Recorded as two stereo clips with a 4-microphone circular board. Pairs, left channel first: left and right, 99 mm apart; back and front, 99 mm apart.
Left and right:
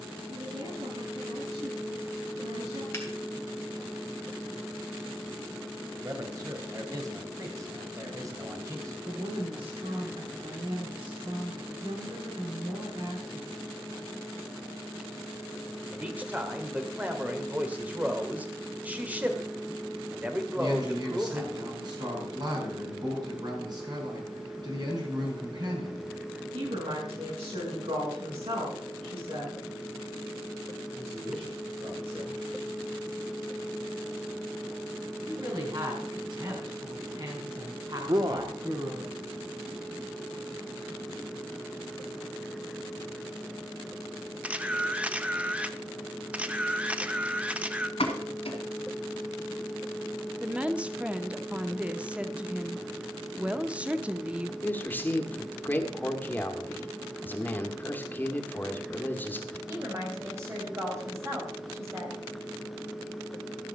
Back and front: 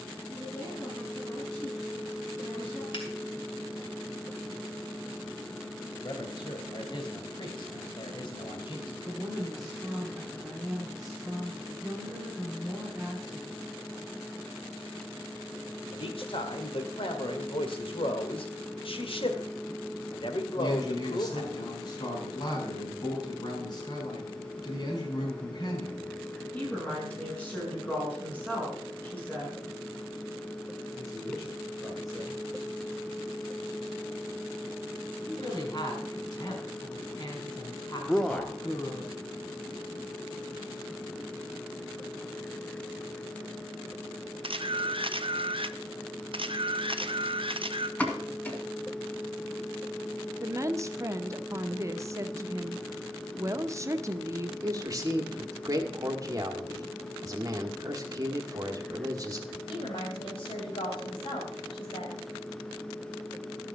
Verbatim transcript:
Each time the clamoring voices rose, she shivered, and every blow the engine nearly slipped out the star ladder and bolted round the skylight to the engine room companion. He reminds me of Sir Dugald himself, she said. As you wish, Robin said. You really have contempt for the handsome cat. Right, good. The man's friend upon this said to him, "Well, certainly." He was received with great cordiality as a man persecuted for his religious. He reminds me of Sir Dugald himself, she said.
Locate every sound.
0.3 s a woman speaking: 100° right, 6.5 m
2.9 s a finger snap: 155° left, 3 m
6.0 s a man speaking: 145° right, 2.5 m
9.0 s a woman speaking: 90° right, 8 m
15.9 s a man speaking: 165° right, 1.6 m
20.6 s a man speaking: 135° right, 5 m
26.5 s a woman speaking: 105° right, 6 m
30.9 s a man speaking: 90° right, 8 m
35.3 s a woman speaking: 135° right, 4.5 m
38.1 s a man speaking: 95° right, 1.1 m
44.4 s a camera shutter: 15° right, 0.6 m
48.0 s a pop: 105° left, 1.9 m
50.4 s a woman speaking: 20° right, 0.8 m
54.6 s a man speaking: 30° left, 1.2 m
59.7 s a woman speaking: 150° right, 3.5 m